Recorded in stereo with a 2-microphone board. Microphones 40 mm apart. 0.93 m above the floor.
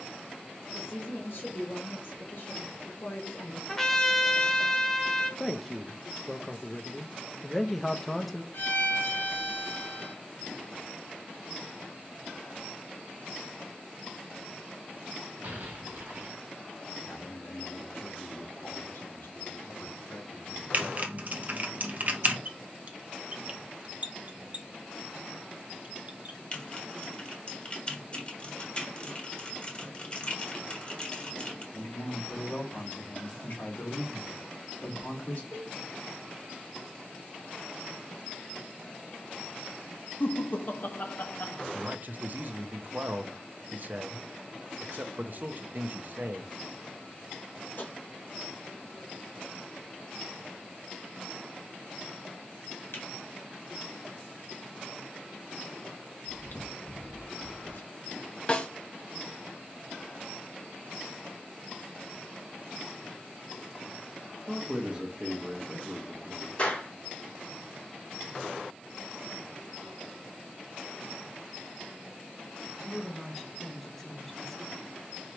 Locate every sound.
0.7 s a woman speaking: 75° left (ahead or behind), 3 m
3.7 s a trumpet: 10° left (ahead or behind), 0.9 m
5.4 s a man speaking: centre (ahead or behind), 0.6 m
8.5 s a violin: 85° left, 1.0 m
15.4 s an explosion: 60° right (ahead or behind), 1.6 m
17.1 s a man speaking: 80° left, 1.4 m
20.7 s typing on a keyboard: 45° right (ahead or behind), 0.8 m
22.4 s a squeak: 35° right (ahead or behind), 0.7 m
26.5 s typing on a keyboard: 30° left (ahead or behind), 1.1 m
31.7 s a man speaking: 55° left (ahead or behind), 1.9 m
35.5 s a cowbell: 60° left (ahead or behind), 3 m
40.2 s laughter: 55° left (ahead or behind), 0.9 m
41.7 s a man speaking: 50° right (ahead or behind), 0.6 m
47.8 s tapping: 50° left (ahead or behind), 2.5 m
52.9 s a finger snap: 75° left (ahead or behind), 1.8 m
56.2 s chewing: 65° left (ahead or behind), 1.2 m
58.5 s a snare drum: 30° left (ahead or behind), 0.8 m
64.5 s a man speaking: 15° right (ahead or behind), 1.0 m
66.6 s a clap: 35° left (ahead or behind), 2.5 m
72.8 s a woman speaking: 5° left (ahead or behind), 1.1 m